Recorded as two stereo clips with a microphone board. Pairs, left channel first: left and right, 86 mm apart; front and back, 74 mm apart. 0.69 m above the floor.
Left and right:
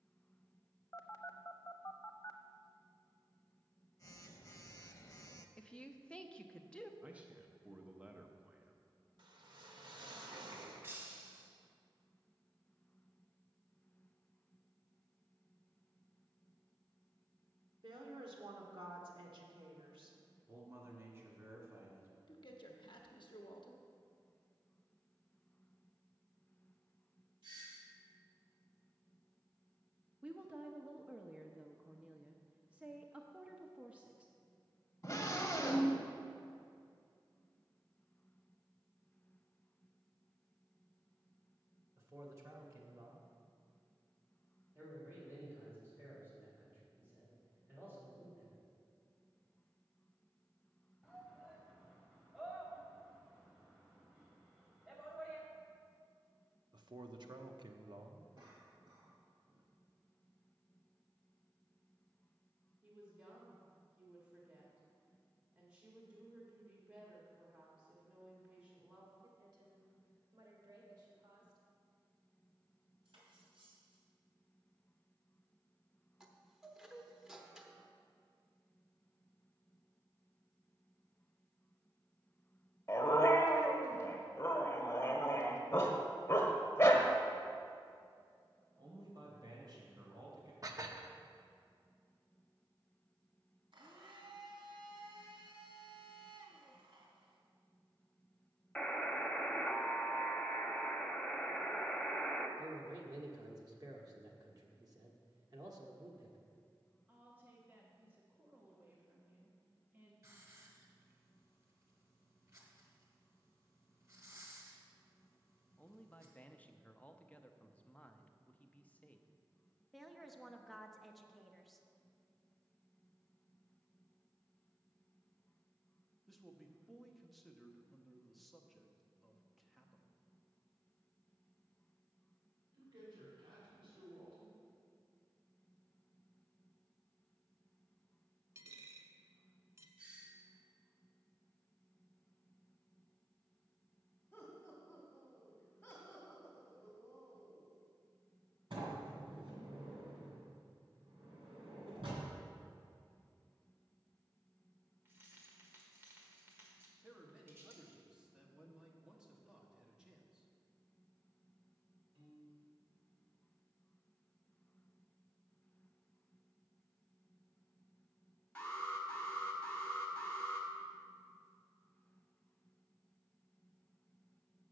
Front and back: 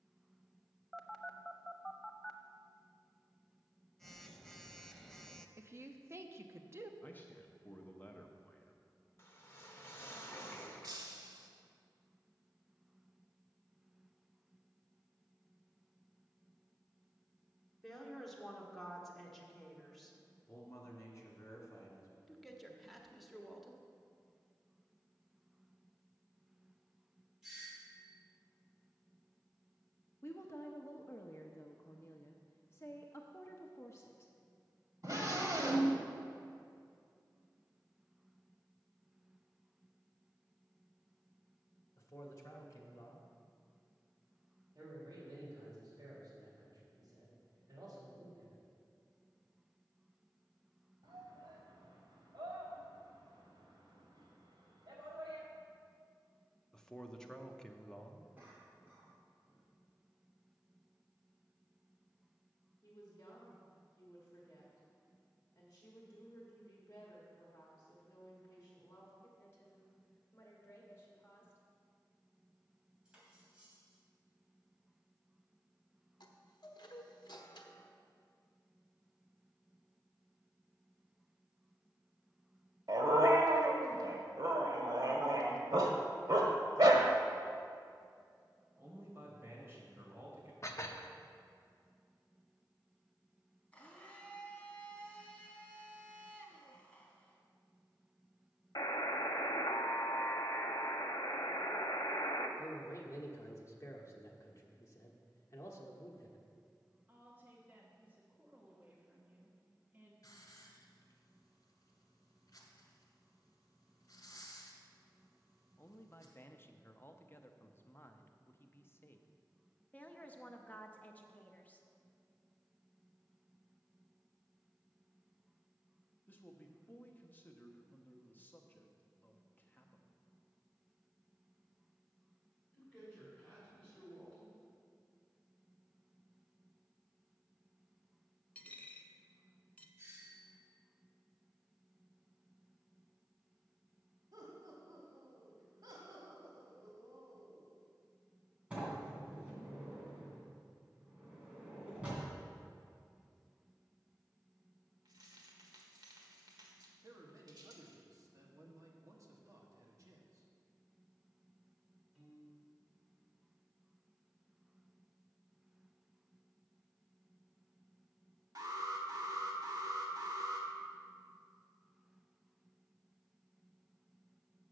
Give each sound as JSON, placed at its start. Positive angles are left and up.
{"t": 0.9, "sound": "a phone buzzing", "azimuth_deg": 80, "distance_m": 0.5}
{"t": 5.6, "sound": "a woman speaking", "azimuth_deg": 160, "distance_m": 0.6}
{"t": 7.0, "sound": "a man speaking", "azimuth_deg": -35, "distance_m": 0.7}
{"t": 9.2, "sound": "a whoosh", "azimuth_deg": -60, "distance_m": 0.9}
{"t": 10.8, "sound": "breaking glass", "azimuth_deg": -155, "distance_m": 1.4}
{"t": 17.8, "sound": "a woman speaking", "azimuth_deg": -90, "distance_m": 1.5}
{"t": 20.5, "sound": "a man speaking", "azimuth_deg": -40, "distance_m": 2.0}
{"t": 22.3, "sound": "a man speaking", "azimuth_deg": 90, "distance_m": 1.0}
{"t": 27.4, "sound": "a doorbell", "azimuth_deg": -95, "distance_m": 3.5}
{"t": 30.2, "sound": "a woman speaking", "azimuth_deg": -25, "distance_m": 0.6}
{"t": 35.0, "sound": "a scream", "azimuth_deg": 150, "distance_m": 1.4}
{"t": 42.0, "sound": "a man speaking", "azimuth_deg": -45, "distance_m": 1.7}
{"t": 44.8, "sound": "a man speaking", "azimuth_deg": -155, "distance_m": 3.0}
{"t": 51.0, "sound": "a shout", "azimuth_deg": -165, "distance_m": 3.5}
{"t": 56.7, "sound": "a man speaking", "azimuth_deg": -80, "distance_m": 0.8}
{"t": 58.4, "sound": "a cough", "azimuth_deg": -120, "distance_m": 1.6}
{"t": 62.8, "sound": "a woman speaking", "azimuth_deg": -40, "distance_m": 1.7}
{"t": 69.2, "sound": "a woman speaking", "azimuth_deg": -55, "distance_m": 2.5}
{"t": 73.0, "sound": "cutlery clinking", "azimuth_deg": -105, "distance_m": 2.5}
{"t": 76.2, "sound": "a chime", "azimuth_deg": -10, "distance_m": 0.9}
{"t": 82.9, "sound": "a dog barking", "azimuth_deg": 150, "distance_m": 1.1}
{"t": 88.8, "sound": "a man speaking", "azimuth_deg": -120, "distance_m": 2.5}
{"t": 90.6, "sound": "dishes clattering", "azimuth_deg": -45, "distance_m": 0.6}
{"t": 93.7, "sound": "a blender", "azimuth_deg": -75, "distance_m": 1.5}
{"t": 98.8, "sound": "a buzzer", "azimuth_deg": 10, "distance_m": 0.8}
{"t": 102.6, "sound": "a man speaking", "azimuth_deg": -50, "distance_m": 1.3}
{"t": 107.1, "sound": "a woman speaking", "azimuth_deg": -135, "distance_m": 1.1}
{"t": 110.2, "sound": "a hiss", "azimuth_deg": -40, "distance_m": 1.7}
{"t": 115.8, "sound": "a man speaking", "azimuth_deg": 30, "distance_m": 0.5}
{"t": 119.9, "sound": "a woman speaking", "azimuth_deg": 0, "distance_m": 0.7}
{"t": 126.3, "sound": "a man speaking", "azimuth_deg": 0, "distance_m": 0.8}
{"t": 132.7, "sound": "a man speaking", "azimuth_deg": -75, "distance_m": 3.5}
{"t": 138.6, "sound": "a dropped coin", "azimuth_deg": -60, "distance_m": 0.7}
{"t": 140.0, "sound": "a doorbell", "azimuth_deg": -160, "distance_m": 1.8}
{"t": 144.3, "sound": "laughter", "azimuth_deg": 165, "distance_m": 1.6}
{"t": 148.7, "sound": "a sliding door", "azimuth_deg": -105, "distance_m": 3.0}
{"t": 155.1, "sound": "keys jangling", "azimuth_deg": -150, "distance_m": 1.5}
{"t": 157.0, "sound": "a man speaking", "azimuth_deg": -165, "distance_m": 1.3}
{"t": 162.2, "sound": "a piano", "azimuth_deg": -95, "distance_m": 3.0}
{"t": 168.6, "sound": "an alarm", "azimuth_deg": 160, "distance_m": 1.3}